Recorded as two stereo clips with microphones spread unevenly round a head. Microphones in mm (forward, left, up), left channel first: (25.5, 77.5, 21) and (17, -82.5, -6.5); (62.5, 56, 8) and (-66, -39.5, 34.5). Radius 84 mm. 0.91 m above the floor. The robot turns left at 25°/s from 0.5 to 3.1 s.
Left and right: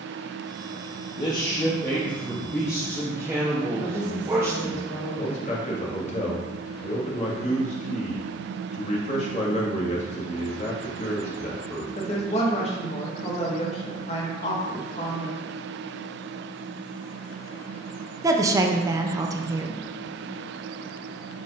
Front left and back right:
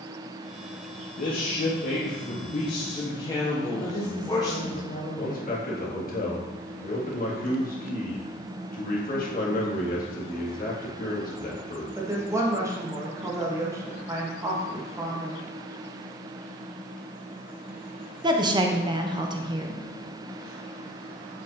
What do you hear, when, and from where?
1.2 s a man speaking: 25° left, 1.1 m; by 4.8 s 25° right, 1.1 m
3.8 s a woman speaking: 30° right, 3 m
5.2 s a man speaking: 35° left, 1.9 m
12.0 s a woman speaking: 140° left, 1.3 m
18.2 s a woman speaking: 90° right, 0.7 m